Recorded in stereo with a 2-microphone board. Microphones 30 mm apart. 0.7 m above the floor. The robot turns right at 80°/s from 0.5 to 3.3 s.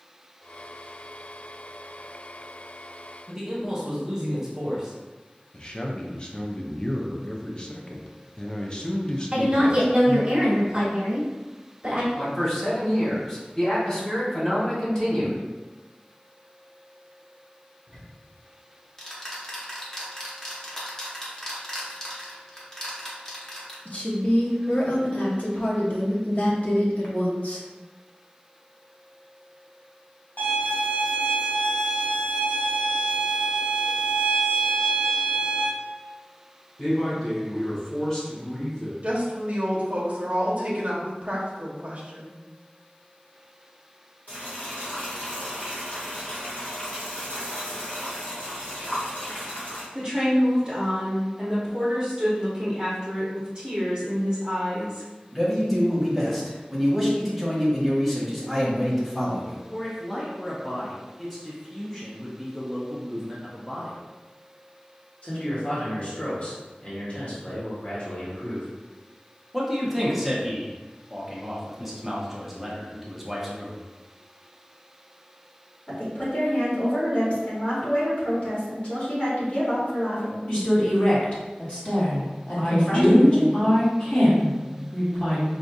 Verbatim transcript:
But the impulse was losing its force. The shouting sounded nearer every second, and I assumed his... I do not yet know your errand, replied Mary, but I... But for seven years, the atmospheric phenomena continued. It should be her own act departed them, and that did it at once. Day by day, we are forced to believe that just when the old folks are all taken up with practical questions. The train moved on, and the porter stood looking after it with tears in his eyes. Whatever you do will be best. When you wish me to join you in your researches, I am ready to follow you. For if light were a body, its diffusion would be the local movement of a body. Center your thought on your strokes, and your tennis play will gradually improve. What do you think, said he, walking off with Missus Mountjoy's letter into his wife's room. But they put their hands over her lips and laughed away her protests until she had to give up for laughing. She stood erect and stern and confronted. I do, I can, replied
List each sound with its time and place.
3.3 s a man speaking: 15° right (ahead or behind), 1.0 m
5.5 s a man speaking: 25° left (ahead or behind), 0.5 m
9.3 s a woman speaking: 35° right (ahead or behind), 1.2 m
12.2 s a man speaking: 30° left (ahead or behind), 1.7 m
17.9 s ticking: 20° left (ahead or behind), 1.0 m
23.9 s a woman speaking: 50° left (ahead or behind), 0.9 m
30.4 s a violin: 85° left, 1.6 m
36.8 s a man speaking: 30° left (ahead or behind), 1.7 m
39.0 s a woman speaking: 45° right (ahead or behind), 0.9 m
44.3 s boiling: 55° left (ahead or behind), 1.8 m
50.0 s a woman speaking: 20° right (ahead or behind), 0.9 m
55.3 s a man speaking: 5° left (ahead or behind), 1.2 m
59.7 s a man speaking: 15° left (ahead or behind), 0.6 m
65.2 s a man speaking: 40° left (ahead or behind), 1.2 m
69.5 s a man speaking: 5° right (ahead or behind), 0.9 m
75.9 s a woman speaking: 55° left (ahead or behind), 1.7 m
80.5 s a woman speaking: 40° left (ahead or behind), 1.6 m
82.5 s a woman speaking: 45° left (ahead or behind), 1.4 m